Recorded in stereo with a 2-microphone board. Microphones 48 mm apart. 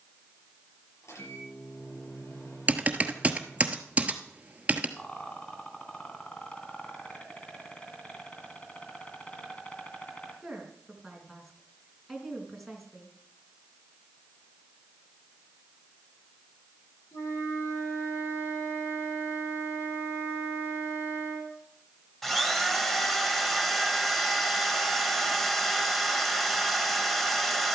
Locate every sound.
1.0 s a microwave: 80° left, 5.5 m
2.7 s typing on a keyboard: 30° right (ahead or behind), 1.0 m
5.0 s a rattle: 25° left (ahead or behind), 2.5 m
10.4 s a woman speaking: centre (ahead or behind), 3.5 m
17.1 s a flute: 85° left, 9.5 m
22.2 s a drill: centre (ahead or behind), 1.2 m